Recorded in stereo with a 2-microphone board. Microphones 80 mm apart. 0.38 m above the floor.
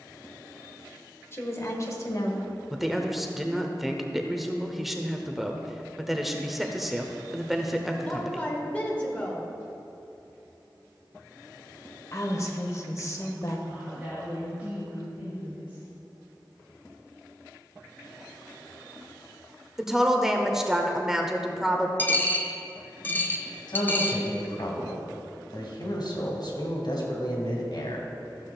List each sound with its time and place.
1.3 s a woman speaking: 35° left (ahead or behind), 1.3 m; by 2.5 s 50° left (ahead or behind), 1.7 m
2.7 s a man speaking: centre (ahead or behind), 0.8 m
8.0 s a woman speaking: 15° left (ahead or behind), 1.4 m
12.1 s a woman speaking: 40° left (ahead or behind), 1.3 m
13.7 s a woman speaking: 20° right (ahead or behind), 3 m
19.8 s a woman speaking: 5° right (ahead or behind), 0.9 m
22.0 s a dropped coin: 20° left (ahead or behind), 0.9 m
23.7 s a man speaking: 65° left (ahead or behind), 2.5 m